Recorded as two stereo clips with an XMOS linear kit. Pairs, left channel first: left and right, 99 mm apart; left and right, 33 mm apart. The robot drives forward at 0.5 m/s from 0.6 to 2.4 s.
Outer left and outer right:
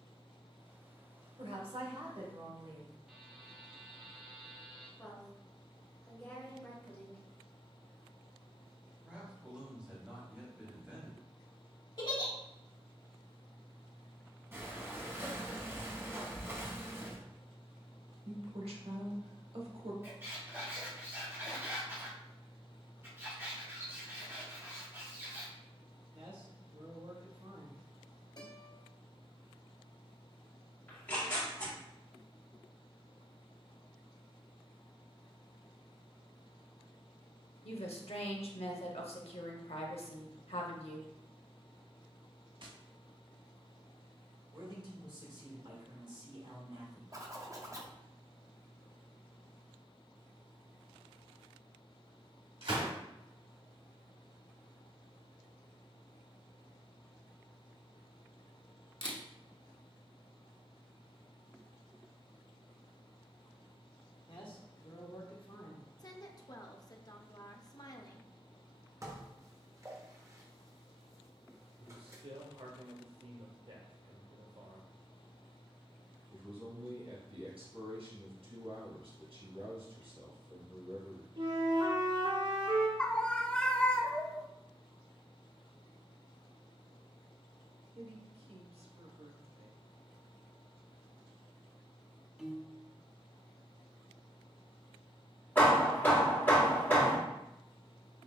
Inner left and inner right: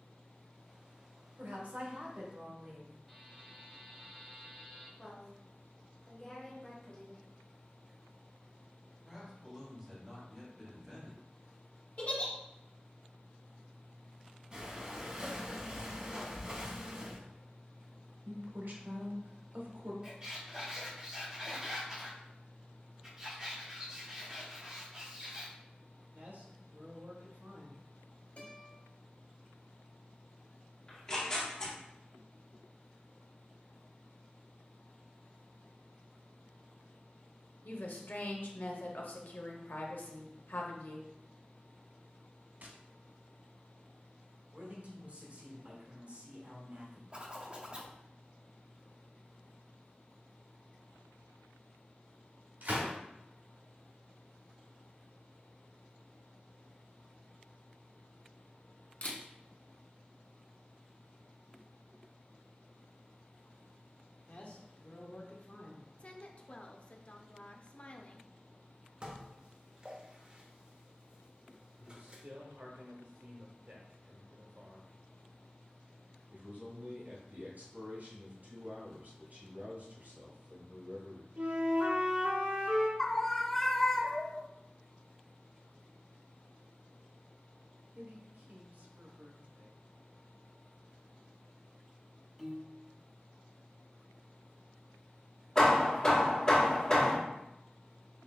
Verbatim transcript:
Perhaps I have been wrongly. Well, Hungarian bread pudding. Perhaps balloons had not yet been invented. You poor child, of course. Yes, we're working fine. You've a strange method of securing privacy, haven't you? Worthington was succeeded by Colonel C L Matthews. Yes, we're working fine. Send at twelve, said Danglars, smiling. He was still harping on the theme of death coming to the farm. It was only at the expiration of two hours that she roused herself from her reverie. Maybe keeps her birthday.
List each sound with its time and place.
1.4 s a woman speaking: 70° right (ahead or behind), 1.2 m; by 3.0 s 50° right (ahead or behind), 1.4 m
3.1 s a buzzer: centre (ahead or behind), 2 m
5.0 s a woman speaking: 25° left (ahead or behind), 1.4 m
9.0 s a man speaking: 10° right (ahead or behind), 2 m
12.0 s a giggle: 45° left (ahead or behind), 1.3 m
14.5 s breathing: 25° right (ahead or behind), 0.9 m
18.2 s a woman speaking: 85° right, 1.1 m
20.0 s a squeak: 25° right (ahead or behind), 1.5 m
26.1 s a man speaking: 80° right, 2.5 m
28.4 s a guitar: 45° left (ahead or behind), 1.8 m
30.9 s tearing paper: 20° left (ahead or behind), 2.5 m
37.6 s a woman speaking: 85° left, 0.9 m
42.6 s tapping: 55° right (ahead or behind), 0.8 m
44.5 s a man speaking: 55° right (ahead or behind), 1.6 m
47.1 s a zipper: 35° right (ahead or behind), 0.7 m
52.6 s a gunshot: 75° right (ahead or behind), 2 m
59.0 s a camera shutter: 55° left (ahead or behind), 0.8 m
64.3 s a man speaking: 55° left (ahead or behind), 1.2 m
66.0 s a woman speaking: 40° left (ahead or behind), 0.6 m
69.0 s dishes clattering: 30° right (ahead or behind), 0.7 m
71.8 s a man speaking: 65° right (ahead or behind), 0.8 m
76.3 s a man speaking: 70° right (ahead or behind), 2.5 m
81.4 s a flute: 50° right (ahead or behind), 0.8 m
83.0 s a scream: 10° left (ahead or behind), 0.6 m
88.0 s a woman speaking: 80° right, 1.0 m
92.4 s a piano: 5° right (ahead or behind), 0.7 m
95.5 s hammering: 20° left (ahead or behind), 1.8 m